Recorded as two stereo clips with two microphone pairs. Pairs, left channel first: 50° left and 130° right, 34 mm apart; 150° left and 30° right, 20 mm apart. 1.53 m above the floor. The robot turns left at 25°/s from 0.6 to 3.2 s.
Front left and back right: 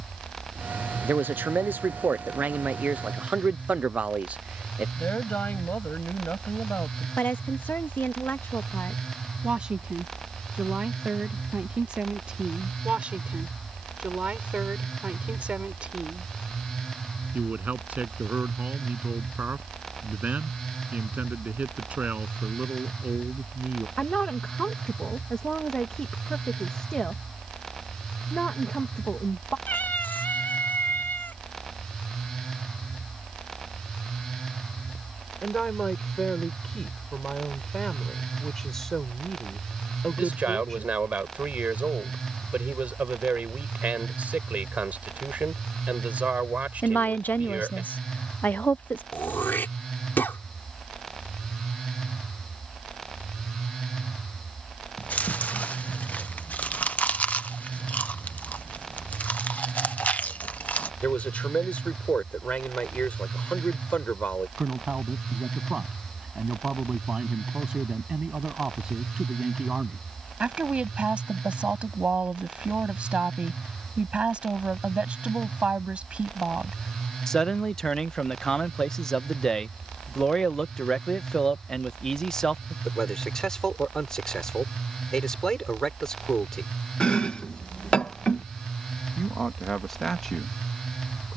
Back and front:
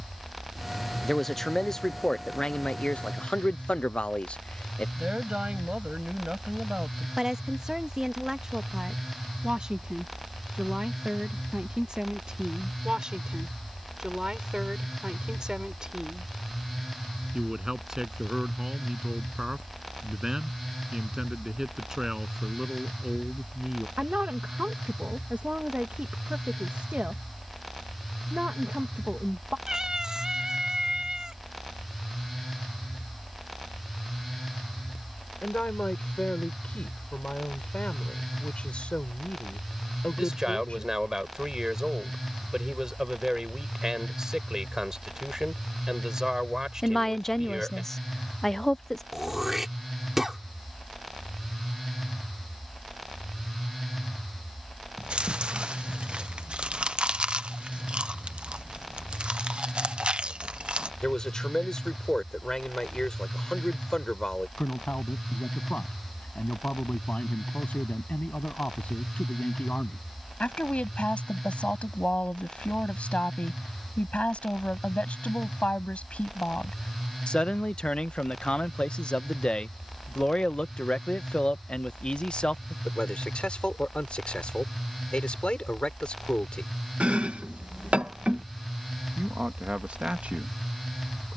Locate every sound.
1.0 s a man speaking: 120° right; by 4.9 s 175° right
5.0 s a woman speaking: 15° left
7.2 s a woman speaking: 35° left
9.4 s a woman speaking: 75° right
12.8 s a woman speaking: 80° right
17.3 s a man speaking: 90° right
24.0 s a woman speaking: 20° right
29.7 s a cat meowing: 35° left
35.4 s a woman speaking: 130° left
40.2 s a man speaking: 90° right
46.8 s a woman speaking: 80° left
49.1 s throat clearing: 50° left
55.0 s chewing: 10° left
61.0 s a man speaking: 95° left
64.6 s a man speaking: 165° left
70.4 s a woman speaking: 175° left
77.3 s a man speaking: 120° left
82.8 s a man speaking: 120° left
87.0 s chopping: 10° right
89.2 s a man speaking: 30° right